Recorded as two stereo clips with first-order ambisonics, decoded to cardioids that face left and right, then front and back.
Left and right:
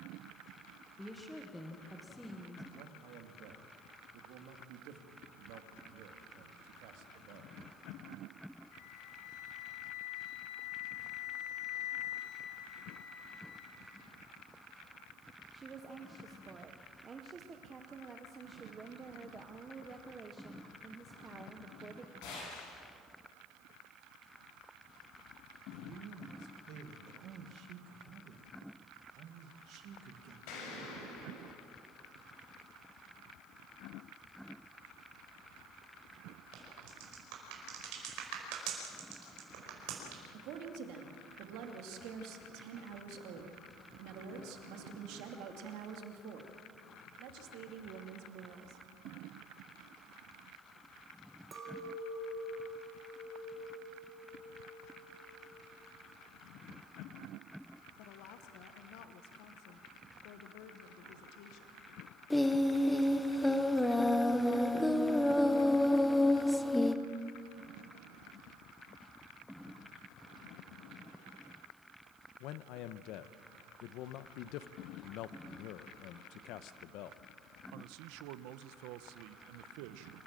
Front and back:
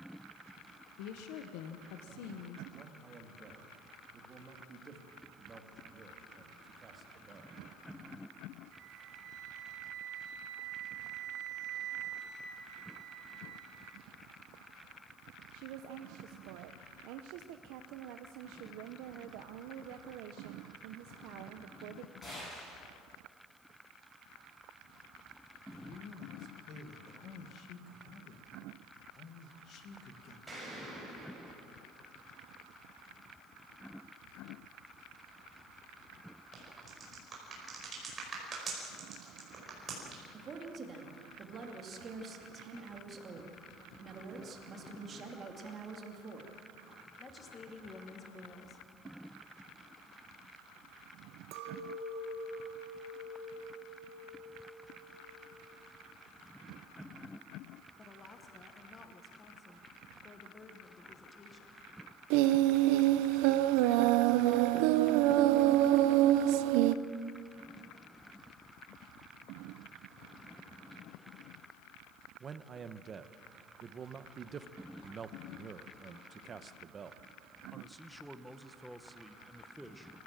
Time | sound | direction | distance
1.0 | a woman speaking | 5° left | 1.4 m
2.7 | a man speaking | 110° right | 2 m
8.7 | a flute | 130° left | 2.5 m
15.5 | a woman speaking | 160° right | 0.8 m
22.2 | a gunshot | 70° left | 9.5 m
25.7 | a man speaking | 50° right | 1.9 m
30.5 | an explosion | 95° left | 7 m
36.5 | a crack | 110° right | 5 m
40.3 | a woman speaking | 115° right | 2.5 m
47.2 | a woman speaking | 70° right | 2 m
51.5 | a clink | 160° right | 1.9 m
58.0 | a woman speaking | 70° left | 1.2 m
62.3 | singing | 175° left | 0.7 m
72.4 | a man speaking | 115° left | 0.8 m
77.7 | a man speaking | 90° right | 0.8 m